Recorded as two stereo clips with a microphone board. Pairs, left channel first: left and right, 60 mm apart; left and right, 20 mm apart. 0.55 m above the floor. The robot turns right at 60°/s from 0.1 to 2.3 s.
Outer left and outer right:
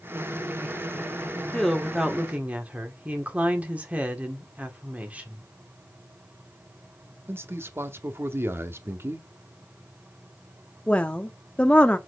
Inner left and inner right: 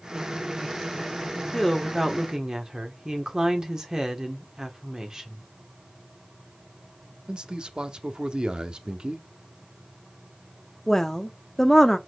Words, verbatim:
Still without looking at her, he inclined his head in affirmation. What's these spots before the eyes, Pinky? Well, the monarch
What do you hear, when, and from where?
1.5 s a woman speaking: 165° left, 1.5 m; by 5.4 s 145° right, 1.5 m
7.3 s a man speaking: 40° right (ahead or behind), 0.8 m
10.9 s a woman speaking: 20° left (ahead or behind), 0.6 m